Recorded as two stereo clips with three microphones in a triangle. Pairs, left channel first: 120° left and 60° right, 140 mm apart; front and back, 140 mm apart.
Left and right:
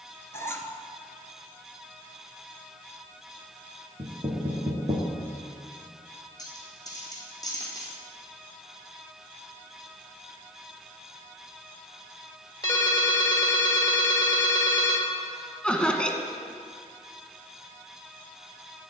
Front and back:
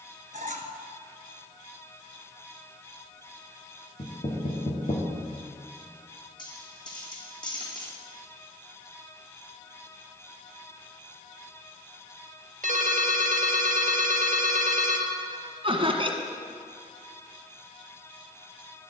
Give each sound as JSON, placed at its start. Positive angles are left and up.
{"t": 0.3, "sound": "a squeak", "azimuth_deg": -170, "distance_m": 1.0}
{"t": 4.0, "sound": "knocking", "azimuth_deg": -30, "distance_m": 2.5}
{"t": 6.4, "sound": "a dropped coin", "azimuth_deg": 55, "distance_m": 4.0}
{"t": 12.6, "sound": "a ringtone", "azimuth_deg": 180, "distance_m": 2.0}
{"t": 15.6, "sound": "laughter", "azimuth_deg": -160, "distance_m": 1.6}